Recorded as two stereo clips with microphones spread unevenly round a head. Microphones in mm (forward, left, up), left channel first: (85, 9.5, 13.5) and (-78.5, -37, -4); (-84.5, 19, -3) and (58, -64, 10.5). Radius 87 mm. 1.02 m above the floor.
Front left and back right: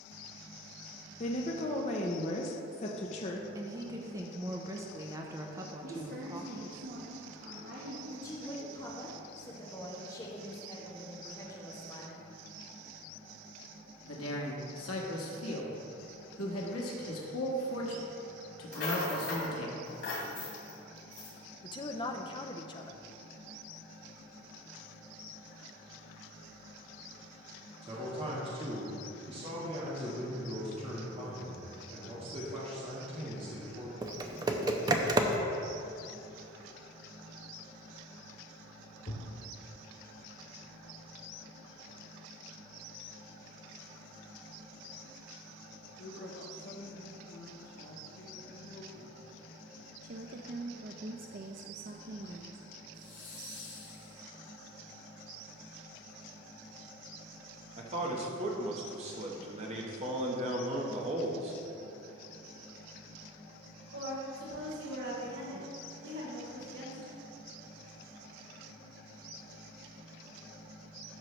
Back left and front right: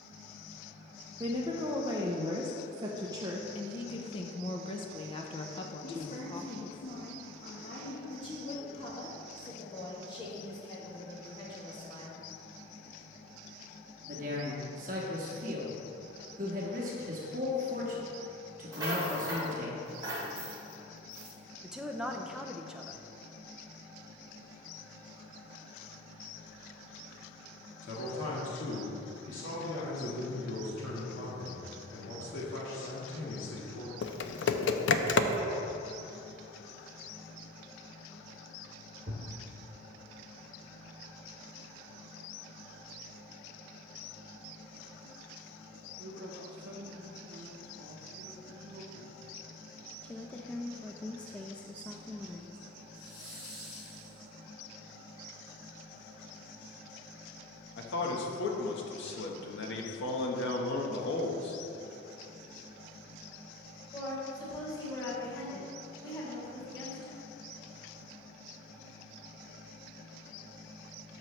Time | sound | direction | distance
1.2 | a woman speaking | 25° left | 0.7 m
3.5 | a woman speaking | 150° left | 0.7 m
5.8 | a woman speaking | 175° left | 1.2 m
8.1 | a woman speaking | 90° left | 1.7 m
14.1 | a man speaking | 20° left | 1.4 m
18.7 | a rattle | 40° left | 3 m
21.6 | a woman speaking | 60° left | 0.5 m
27.8 | a man speaking | 140° left | 1.8 m
34.0 | typing on a keyboard | 125° left | 0.5 m
39.1 | a thud | 5° left | 1.3 m
46.0 | a man speaking | 10° right | 0.9 m
50.0 | a woman speaking | 130° right | 0.5 m
52.9 | a hiss | 55° left | 3 m
57.8 | a man speaking | 145° left | 1.3 m
63.9 | a woman speaking | 145° right | 3 m